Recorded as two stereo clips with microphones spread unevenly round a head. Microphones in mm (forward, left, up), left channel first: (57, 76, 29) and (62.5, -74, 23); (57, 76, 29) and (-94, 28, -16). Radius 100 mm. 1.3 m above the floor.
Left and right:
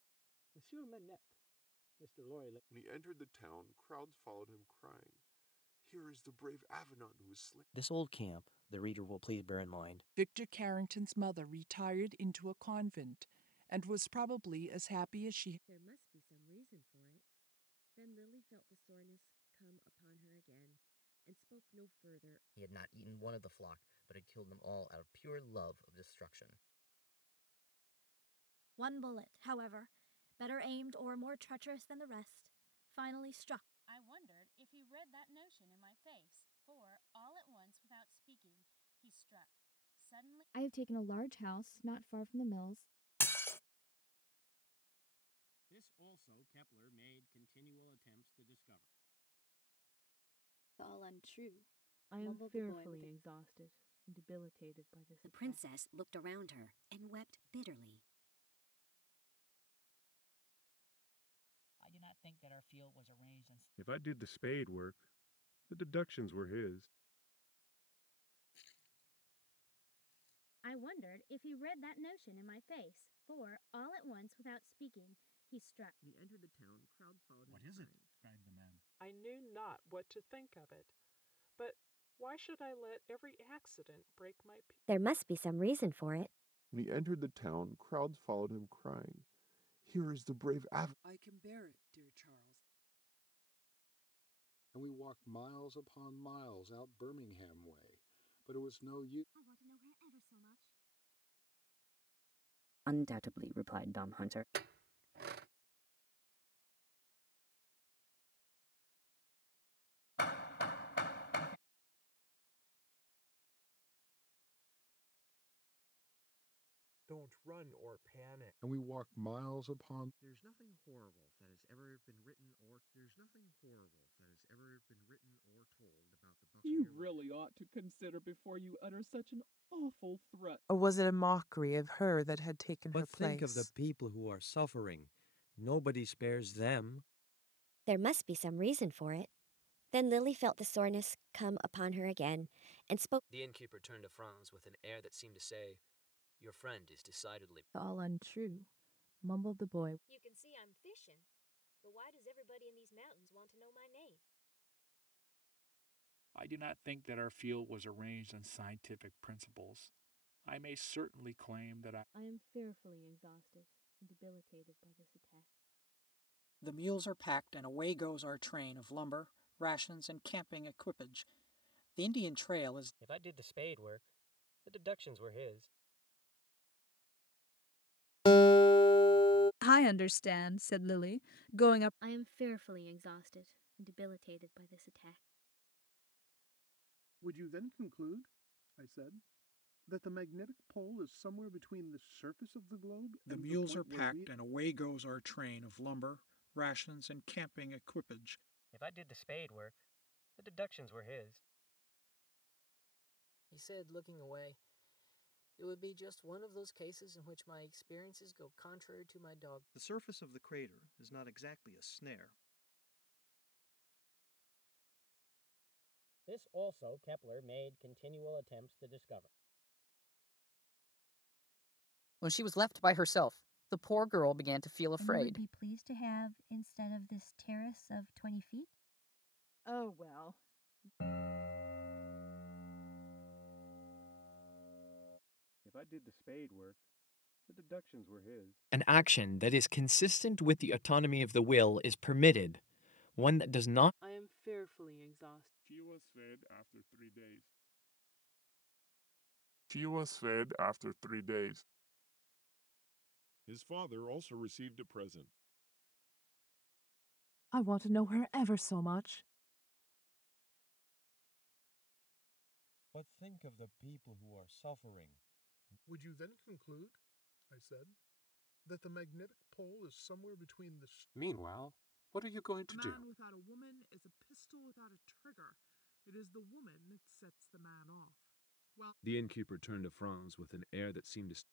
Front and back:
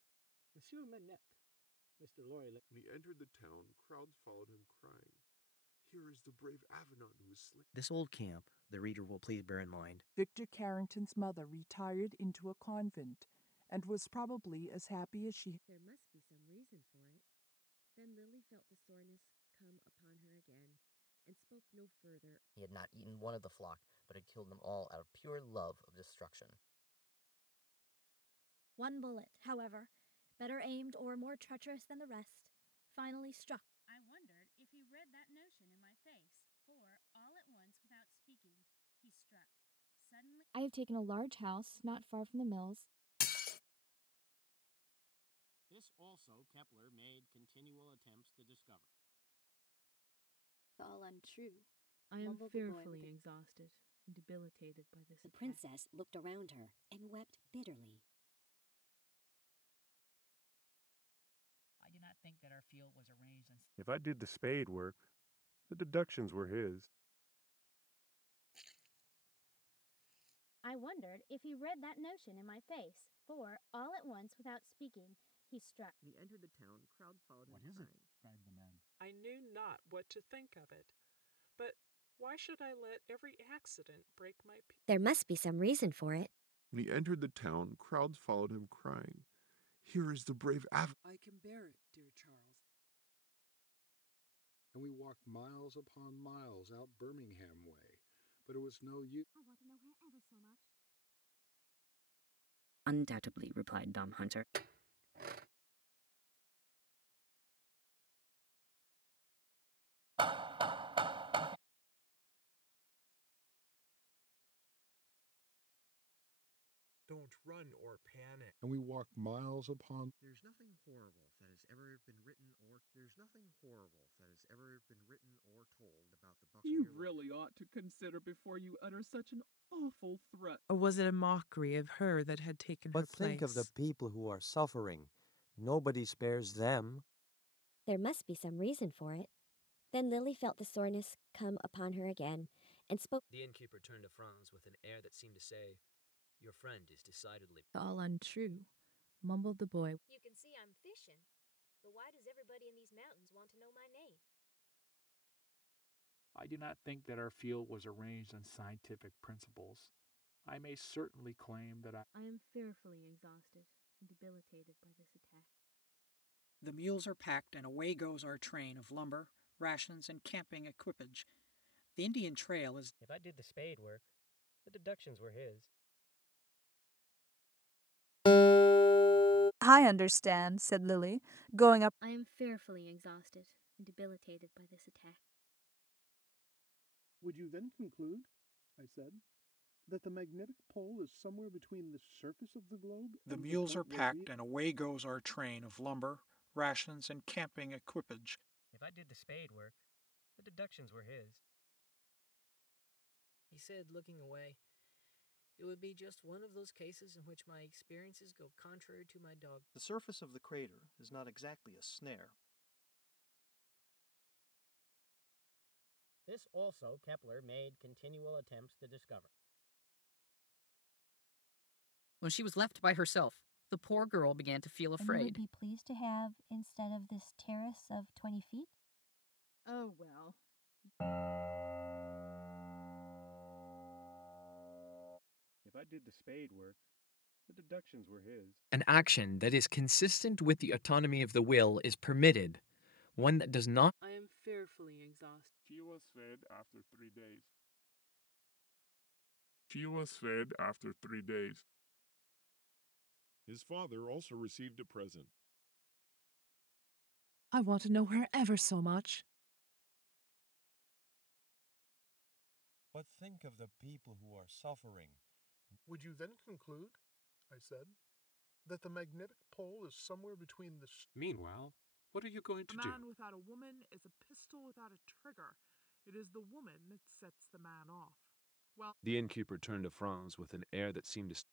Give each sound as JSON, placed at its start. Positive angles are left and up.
{"t": 0.6, "sound": "a man speaking", "azimuth_deg": 180}
{"t": 2.7, "sound": "a man speaking", "azimuth_deg": 5}
{"t": 7.7, "sound": "a man speaking", "azimuth_deg": 40}
{"t": 10.2, "sound": "a woman speaking", "azimuth_deg": -60}
{"t": 15.7, "sound": "a woman speaking", "azimuth_deg": -125}
{"t": 22.6, "sound": "a man speaking", "azimuth_deg": 80}
{"t": 28.8, "sound": "a woman speaking", "azimuth_deg": -115}
{"t": 33.9, "sound": "a woman speaking", "azimuth_deg": -30}
{"t": 40.5, "sound": "a woman speaking", "azimuth_deg": 140}
{"t": 43.2, "sound": "dishes clattering", "azimuth_deg": 20}
{"t": 45.7, "sound": "a man speaking", "azimuth_deg": 140}
{"t": 50.8, "sound": "a woman speaking", "azimuth_deg": 55}
{"t": 52.1, "sound": "a woman speaking", "azimuth_deg": -170}
{"t": 55.2, "sound": "a woman speaking", "azimuth_deg": -100}
{"t": 61.8, "sound": "a man speaking", "azimuth_deg": 45}
{"t": 63.8, "sound": "a man speaking", "azimuth_deg": 120}
{"t": 68.5, "sound": "a splash", "azimuth_deg": 110}
{"t": 70.6, "sound": "a woman speaking", "azimuth_deg": 80}
{"t": 76.0, "sound": "a man speaking", "azimuth_deg": 125}
{"t": 77.5, "sound": "a man speaking", "azimuth_deg": -85}
{"t": 79.0, "sound": "a woman speaking", "azimuth_deg": 175}
{"t": 84.9, "sound": "a woman speaking", "azimuth_deg": -165}
{"t": 86.7, "sound": "a man speaking", "azimuth_deg": -160}
{"t": 91.0, "sound": "a woman speaking", "azimuth_deg": -125}
{"t": 94.7, "sound": "a man speaking", "azimuth_deg": 40}
{"t": 99.3, "sound": "a woman speaking", "azimuth_deg": -85}
{"t": 102.9, "sound": "a man speaking", "azimuth_deg": -165}
{"t": 104.5, "sound": "a clink", "azimuth_deg": -110}
{"t": 110.2, "sound": "hammering", "azimuth_deg": 135}
{"t": 117.1, "sound": "a woman speaking", "azimuth_deg": -165}
{"t": 118.6, "sound": "a man speaking", "azimuth_deg": 180}
{"t": 120.2, "sound": "a man speaking", "azimuth_deg": 180}
{"t": 122.9, "sound": "a man speaking", "azimuth_deg": 125}
{"t": 126.6, "sound": "a woman speaking", "azimuth_deg": -140}
{"t": 130.7, "sound": "a woman speaking", "azimuth_deg": 25}
{"t": 132.9, "sound": "a man speaking", "azimuth_deg": 95}
{"t": 137.9, "sound": "a woman speaking", "azimuth_deg": -40}
{"t": 143.3, "sound": "a man speaking", "azimuth_deg": 0}
{"t": 147.7, "sound": "a woman speaking", "azimuth_deg": -165}
{"t": 150.1, "sound": "a woman speaking", "azimuth_deg": 50}
{"t": 156.3, "sound": "a man speaking", "azimuth_deg": -55}
{"t": 162.1, "sound": "a woman speaking", "azimuth_deg": -145}
{"t": 166.6, "sound": "a man speaking", "azimuth_deg": 35}
{"t": 173.0, "sound": "a man speaking", "azimuth_deg": -35}
{"t": 178.2, "sound": "a guitar", "azimuth_deg": 45}
{"t": 179.6, "sound": "a woman speaking", "azimuth_deg": 130}
{"t": 182.0, "sound": "a woman speaking", "azimuth_deg": -120}
{"t": 187.2, "sound": "a man speaking", "azimuth_deg": -105}
{"t": 193.3, "sound": "a man speaking", "azimuth_deg": 105}
{"t": 198.7, "sound": "a man speaking", "azimuth_deg": 10}
{"t": 203.5, "sound": "a man speaking", "azimuth_deg": 30}
{"t": 209.8, "sound": "a man speaking", "azimuth_deg": 80}
{"t": 216.3, "sound": "a man speaking", "azimuth_deg": -150}
{"t": 222.2, "sound": "a man speaking", "azimuth_deg": 25}
{"t": 225.0, "sound": "a woman speaking", "azimuth_deg": 75}
{"t": 229.7, "sound": "a woman speaking", "azimuth_deg": 15}
{"t": 231.0, "sound": "a piano", "azimuth_deg": 95}
{"t": 235.7, "sound": "a man speaking", "azimuth_deg": 170}
{"t": 238.7, "sound": "a man speaking", "azimuth_deg": 50}
{"t": 244.0, "sound": "a woman speaking", "azimuth_deg": -175}
{"t": 245.7, "sound": "a woman speaking", "azimuth_deg": 80}
{"t": 249.7, "sound": "a woman speaking", "azimuth_deg": -25}
{"t": 253.5, "sound": "a man speaking", "azimuth_deg": -130}
{"t": 257.5, "sound": "a woman speaking", "azimuth_deg": 170}
{"t": 262.9, "sound": "a man speaking", "azimuth_deg": 150}
{"t": 265.9, "sound": "a man speaking", "azimuth_deg": 100}
{"t": 271.1, "sound": "a man speaking", "azimuth_deg": 30}
{"t": 272.7, "sound": "a woman speaking", "azimuth_deg": 115}
{"t": 279.0, "sound": "a man speaking", "azimuth_deg": 115}